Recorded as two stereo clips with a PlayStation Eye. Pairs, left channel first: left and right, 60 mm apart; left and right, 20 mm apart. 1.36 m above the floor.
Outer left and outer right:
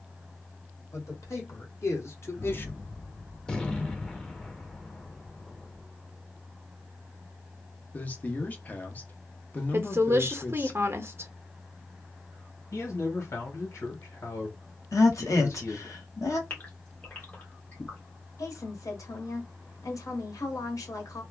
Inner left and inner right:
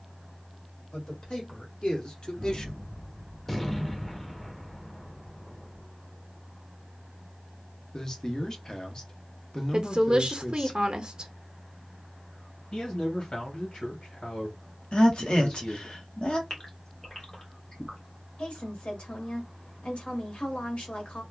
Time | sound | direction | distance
0.9 | a man speaking | 60° left (ahead or behind) | 1.8 m
2.4 | a gunshot | 15° left (ahead or behind) | 0.7 m
7.9 | a man speaking | 30° left (ahead or behind) | 0.8 m
9.7 | a woman speaking | 45° right (ahead or behind) | 0.6 m
12.7 | a man speaking | 55° left (ahead or behind) | 1.1 m
14.9 | a woman speaking | 65° left (ahead or behind) | 1.2 m
16.5 | a gasp | 30° left (ahead or behind) | 1.8 m
18.4 | a woman speaking | 70° left (ahead or behind) | 1.2 m